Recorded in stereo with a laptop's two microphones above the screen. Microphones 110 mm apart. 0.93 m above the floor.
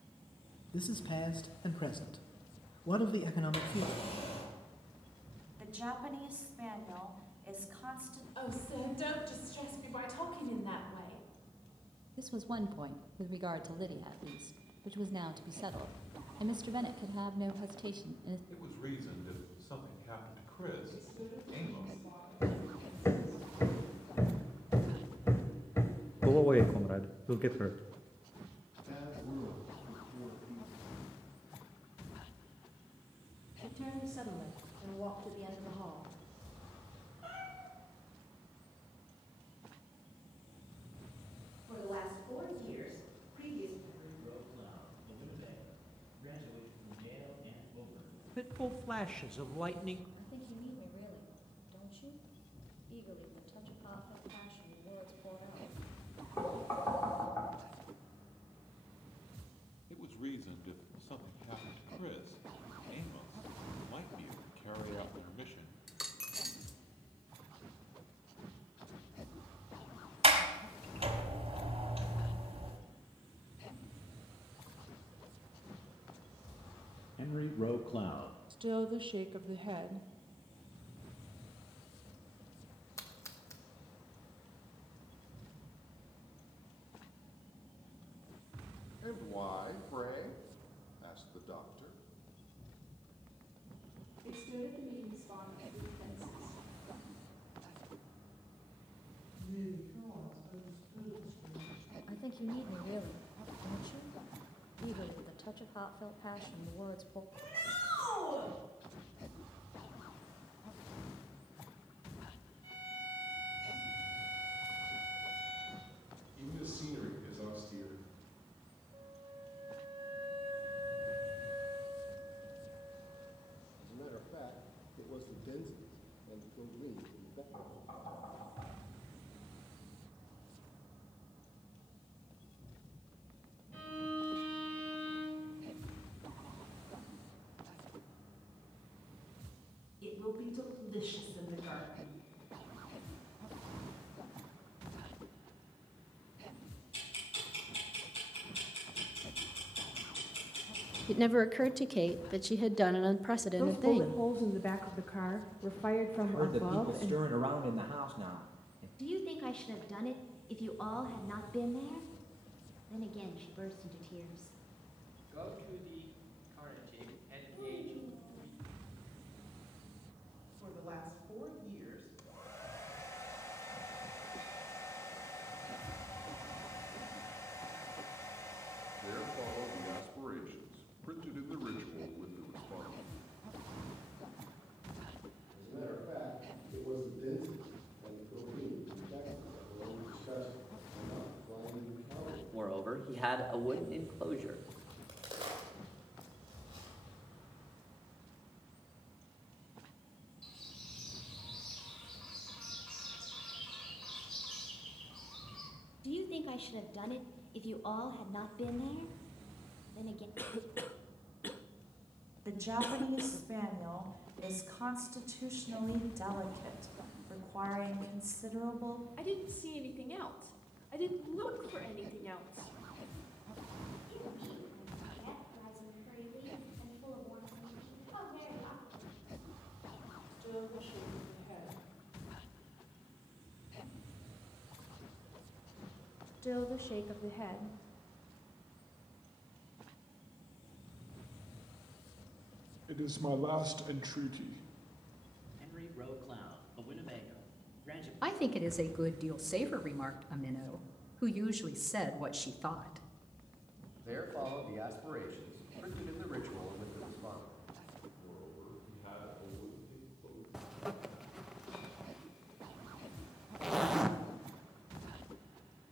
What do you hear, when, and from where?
0.7 s a man speaking: 50° left (ahead or behind), 1.0 m
3.5 s a drawer: 65° left (ahead or behind), 2.5 m
5.6 s a woman speaking: 15° right (ahead or behind), 2.5 m
8.3 s a woman speaking: 60° left (ahead or behind), 3.5 m
12.2 s a woman speaking: 40° right (ahead or behind), 0.8 m
18.5 s a man speaking: 40° left (ahead or behind), 4 m
20.9 s a woman speaking: 85° left, 4.5 m
22.4 s hammering: 25° left (ahead or behind), 0.8 m
26.2 s a man speaking: 15° left (ahead or behind), 0.7 m
28.9 s a man speaking: 10° left (ahead or behind), 5.5 m
33.6 s a woman speaking: 10° left (ahead or behind), 2 m
37.2 s a cat meowing: 10° right (ahead or behind), 3.5 m
41.7 s a woman speaking: 55° left (ahead or behind), 8 m
43.8 s a man speaking: 40° right (ahead or behind), 5.5 m
48.4 s a man speaking: 5° left (ahead or behind), 0.8 m
50.2 s a woman speaking: 60° left (ahead or behind), 2 m
56.4 s knocking: 25° left (ahead or behind), 2.5 m
59.9 s a man speaking: 80° left, 1.1 m
65.9 s a dropped coin: 5° right (ahead or behind), 1.0 m
70.2 s a sliding door: 65° right (ahead or behind), 1.5 m
77.2 s a man speaking: 55° left (ahead or behind), 0.8 m
78.5 s a woman speaking: 50° right (ahead or behind), 0.7 m
83.0 s a splash: 25° left (ahead or behind), 1.0 m
89.0 s a man speaking: 50° left (ahead or behind), 1.7 m
94.2 s a woman speaking: 40° right (ahead or behind), 3 m
99.3 s a woman speaking: 30° right (ahead or behind), 5.5 m
102.1 s a woman speaking: 40° left (ahead or behind), 1.0 m
107.3 s a shout: 20° left (ahead or behind), 8.5 m
112.6 s a violin: 50° left (ahead or behind), 4.5 m
116.4 s a man speaking: 15° right (ahead or behind), 4 m
118.9 s a flute: 55° right (ahead or behind), 1.5 m
123.8 s a man speaking: 55° left (ahead or behind), 1.5 m
127.5 s knocking: 75° left (ahead or behind), 6.5 m
133.7 s a violin: 15° left (ahead or behind), 4 m
140.0 s a woman speaking: 50° left (ahead or behind), 8 m
146.9 s ticking: 60° left (ahead or behind), 6.5 m
151.1 s a woman speaking: centre (ahead or behind), 0.6 m
153.6 s a woman speaking: 20° left (ahead or behind), 0.6 m
156.2 s a man speaking: 55° right (ahead or behind), 0.9 m
159.0 s a woman speaking: 10° left (ahead or behind), 1.7 m
165.3 s a man speaking: 20° right (ahead or behind), 3 m
167.5 s a child speaking: 75° left (ahead or behind), 4 m
170.6 s a woman speaking: 15° right (ahead or behind), 3.5 m
172.2 s a hair dryer: 25° left (ahead or behind), 1.3 m
179.0 s a man speaking: 15° right (ahead or behind), 1.4 m
185.5 s a man speaking: 15° right (ahead or behind), 5 m
192.5 s a man speaking: centre (ahead or behind), 2 m
194.9 s a crack: 45° right (ahead or behind), 3.5 m
200.4 s a bird: 10° left (ahead or behind), 4.5 m
206.0 s a woman speaking: 65° left (ahead or behind), 1.1 m
210.4 s a cough: 20° left (ahead or behind), 1.0 m
212.4 s a woman speaking: 25° right (ahead or behind), 1.3 m
219.2 s a woman speaking: 15° left (ahead or behind), 1.9 m
224.1 s a woman speaking: 75° left (ahead or behind), 4.5 m
230.3 s a woman speaking: 75° left (ahead or behind), 3 m
236.4 s a woman speaking: 25° left (ahead or behind), 1.3 m
242.9 s a man speaking: 40° right (ahead or behind), 1.0 m
245.6 s a man speaking: centre (ahead or behind), 1.8 m
248.2 s a woman speaking: centre (ahead or behind), 1.2 m
254.0 s a man speaking: 15° right (ahead or behind), 2.5 m
258.2 s a man speaking: 70° left (ahead or behind), 3 m
260.5 s a zipper: 5° right (ahead or behind), 1.0 m